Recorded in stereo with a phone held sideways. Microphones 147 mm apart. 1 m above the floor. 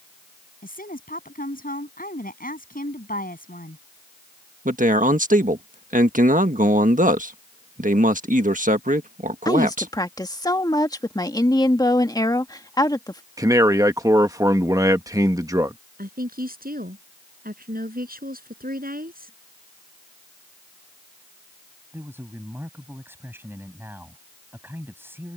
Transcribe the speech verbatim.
As soon as Papa comes home, I'm going to ask him to buy us one. But they are unstable and cannot go on thus. They must either separate or collapse. I used to practice so much with my Indian bow and arrow out at the... Canary I chloroformed when I obtained the drug. I think you still. After no victuals for three days? There was a remarkable expression in it now, a kind of serious...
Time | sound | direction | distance
0.6 | a woman speaking | 70° left (ahead or behind) | ?
4.7 | a man speaking | 60° right (ahead or behind) | ?
9.4 | a woman speaking | 25° left (ahead or behind) | ?
13.4 | a man speaking | 20° right (ahead or behind) | ?
16.0 | a woman speaking | 80° right | ?
21.9 | a man speaking | 15° right (ahead or behind) | ?